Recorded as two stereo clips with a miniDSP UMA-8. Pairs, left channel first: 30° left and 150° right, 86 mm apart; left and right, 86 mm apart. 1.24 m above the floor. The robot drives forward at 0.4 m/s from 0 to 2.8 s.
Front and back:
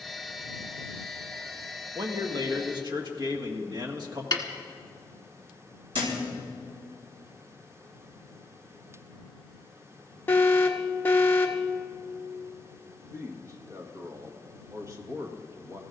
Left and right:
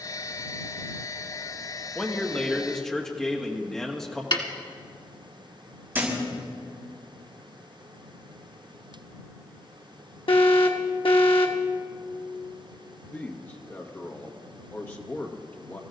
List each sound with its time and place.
1.9 s a man speaking: 170° left, 1.5 m
4.3 s a snare drum: 70° left, 1.6 m
5.9 s a thud: 160° right, 4.5 m
10.3 s an alarm: 95° left, 1.1 m
13.1 s a man speaking: 155° left, 1.5 m